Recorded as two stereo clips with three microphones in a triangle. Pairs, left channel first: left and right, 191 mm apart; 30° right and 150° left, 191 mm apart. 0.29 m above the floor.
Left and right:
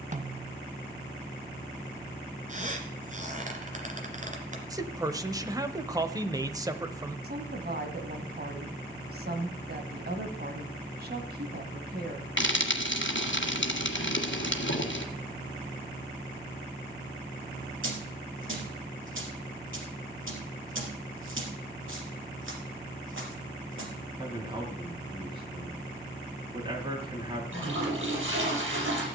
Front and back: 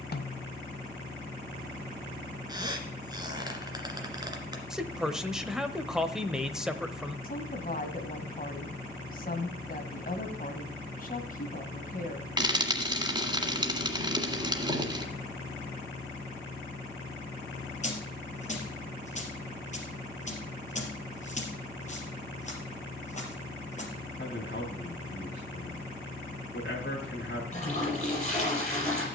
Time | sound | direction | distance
0.1 | a snare drum | 45° right | 0.7 m
2.5 | a squeak | 140° right | 2.5 m
4.7 | a man speaking | 125° right | 0.9 m
7.2 | a woman speaking | 65° right | 1.8 m
12.4 | frying | 85° left | 1.8 m
17.8 | a dropped coin | 85° right | 3 m
24.2 | a man speaking | 30° right | 2.5 m
27.5 | a toilet flushing | 85° right | 6.5 m